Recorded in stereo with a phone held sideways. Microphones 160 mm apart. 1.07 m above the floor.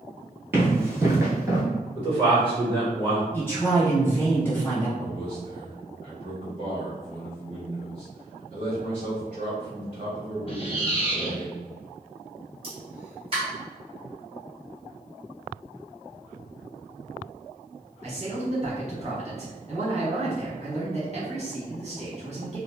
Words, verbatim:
But the fox would not want. He tried in vain to find out. I was there. I broke a bar of one of the windows. I let myself drop from the top of a window. I sailed in the Bucket to Providence, and when I arrived there, I learned that every seat in the stage was engaged.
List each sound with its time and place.
0.5 s running footsteps: 15° right (ahead or behind), 1.4 m; by 1.6 s 20° right (ahead or behind), 1.1 m
1.9 s a man speaking: 40° right (ahead or behind), 1.3 m
3.3 s a man speaking: 10° left (ahead or behind), 0.7 m
5.0 s a man speaking: 50° right (ahead or behind), 1.3 m
10.5 s a squeak: 35° left (ahead or behind), 0.6 m
12.6 s a pop: 35° right (ahead or behind), 1.3 m
18.0 s a man speaking: 45° right (ahead or behind), 1.1 m